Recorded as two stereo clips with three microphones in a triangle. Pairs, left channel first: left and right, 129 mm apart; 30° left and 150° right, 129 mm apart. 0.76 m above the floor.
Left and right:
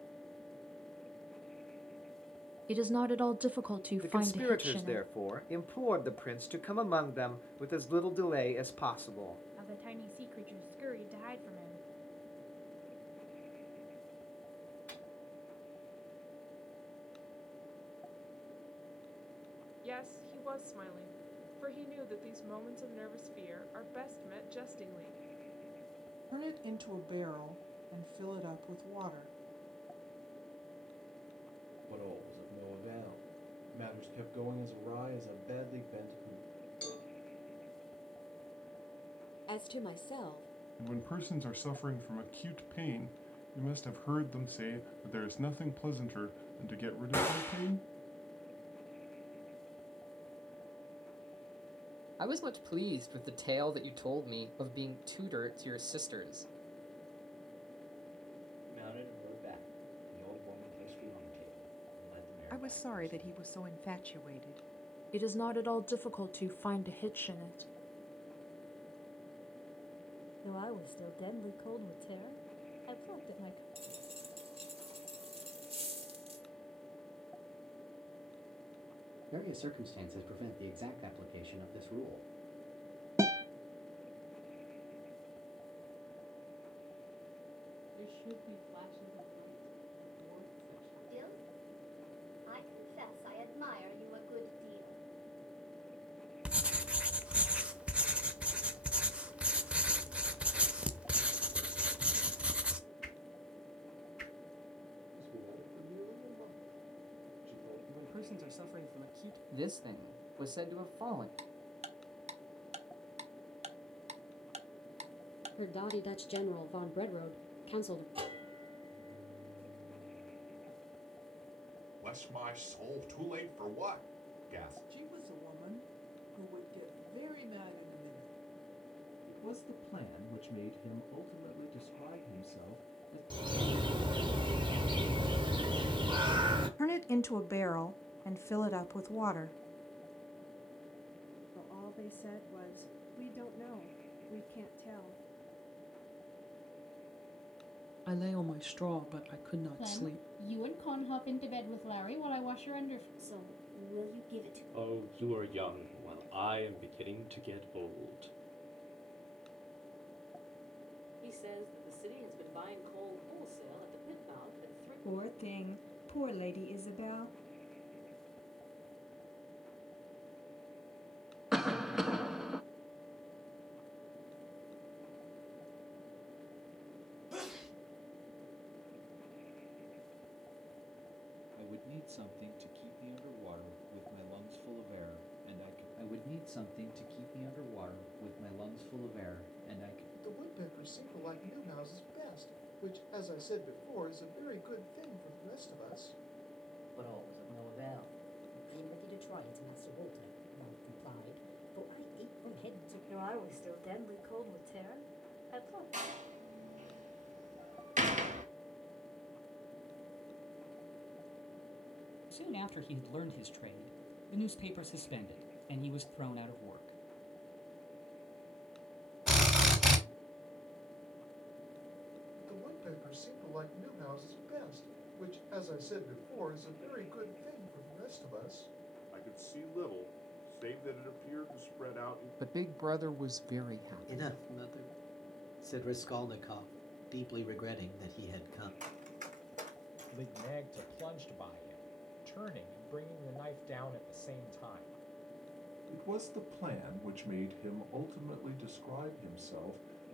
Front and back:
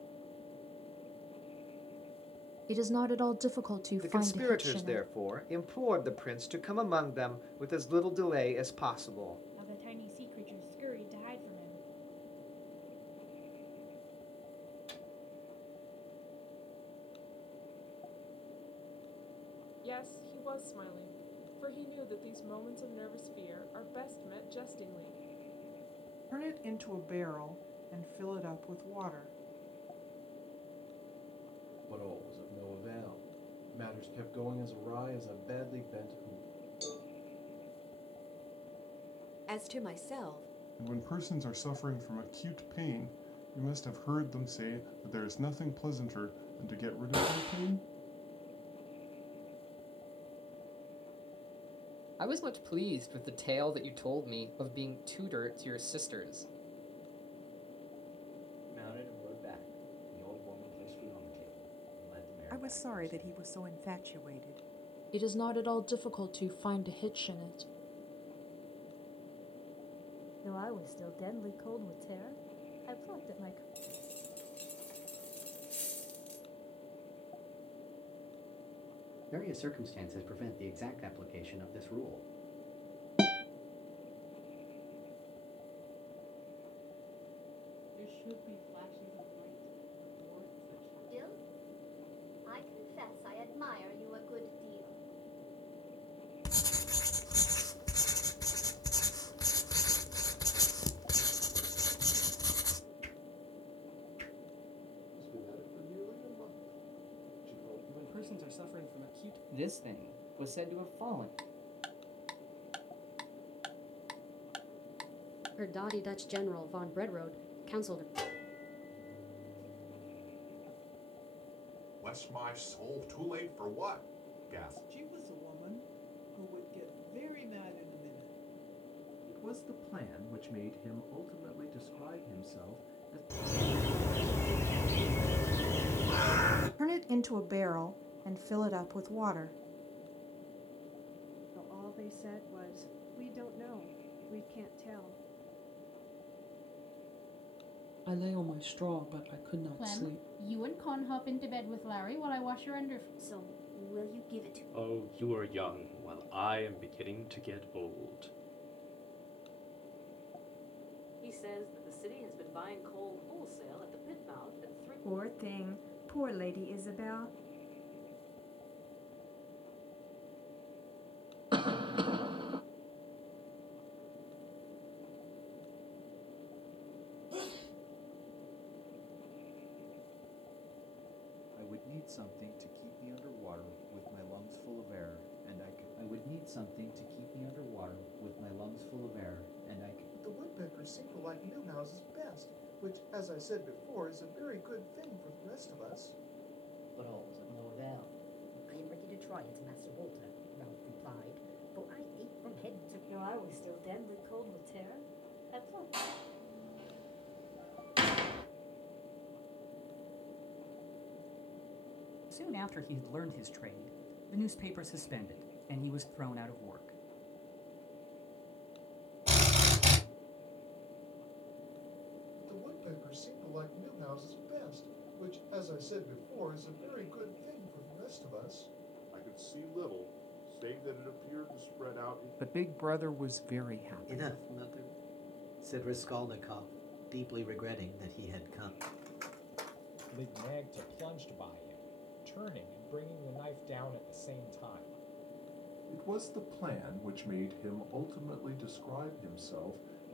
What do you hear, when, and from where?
2.7 s a woman speaking: 155° right, 0.6 m
4.0 s a man speaking: 135° left, 0.8 m
9.6 s a woman speaking: 165° right, 1.0 m
14.9 s a microwave: 170° left, 3 m
19.8 s a woman speaking: 10° right, 0.7 m
26.3 s a woman speaking: 80° right, 1.1 m
31.9 s a man speaking: 95° right, 1.8 m
36.8 s a cowbell: 175° left, 3.5 m
39.5 s a woman speaking: 120° left, 0.9 m
40.8 s a man speaking: 30° left, 1.0 m
47.1 s a gunshot: 165° left, 1.2 m
52.2 s a man speaking: 120° right, 0.8 m
58.7 s a man speaking: 85° right, 3 m
62.5 s a woman speaking: 160° left, 0.5 m
65.1 s a woman speaking: 25° left, 0.6 m
70.4 s a woman speaking: 70° left, 0.6 m
73.8 s a dropped coin: 50° right, 2.0 m
79.3 s a man speaking: 65° right, 1.2 m
83.2 s a guitar: 75° right, 0.8 m
87.9 s a woman speaking: 140° right, 1.4 m
91.1 s a woman speaking: 75° right, 3 m
96.5 s writing: 15° right, 0.8 m
103.0 s a whoosh: straight behind, 3 m
105.2 s a man speaking: 60° right, 1.9 m
107.9 s a man speaking: 130° right, 0.9 m
109.5 s a man speaking: 140° right, 1.0 m
111.4 s ticking: 65° right, 0.6 m
115.6 s a woman speaking: 115° left, 0.8 m
118.2 s a bell: 60° right, 1.2 m
122.0 s a man speaking: 80° right, 3 m
124.9 s a woman speaking: 135° right, 1.3 m
129.3 s a man speaking: 115° left, 1.6 m
133.3 s a bird: 40° right, 1.2 m
136.8 s a woman speaking: 155° left, 0.7 m
141.6 s a woman speaking: 140° left, 0.8 m
148.1 s a woman speaking: 175° right, 1.3 m
149.8 s a woman speaking: 95° left, 0.9 m
153.2 s a woman speaking: 70° right, 1.4 m
154.7 s a man speaking: 65° right, 1.8 m
161.2 s a woman speaking: 65° right, 2.5 m
165.1 s a woman speaking: 100° left, 1.2 m
171.5 s a cough: 175° right, 0.6 m
177.3 s a sneeze: 175° right, 1.2 m
181.6 s a man speaking: 90° right, 1.0 m
186.0 s a man speaking: 170° left, 1.1 m
190.1 s a man speaking: 145° left, 2 m
197.0 s a man speaking: 165° right, 2 m
198.7 s a man speaking: 130° left, 1.3 m
203.1 s a woman speaking: 175° right, 3 m
205.9 s a door slam: 105° right, 1.5 m
212.3 s a man speaking: 90° left, 0.9 m
219.3 s a drill: straight behind, 3.5 m
222.4 s a man speaking: 170° right, 3 m
229.1 s a man speaking: 160° left, 1.8 m
232.4 s a woman speaking: 95° right, 0.5 m
234.1 s a man speaking: 145° left, 1.2 m
238.8 s running footsteps: 80° right, 3 m; by 241.1 s 125° right, 1.8 m
240.1 s a man speaking: 15° left, 0.7 m
245.9 s a man speaking: 100° right, 2 m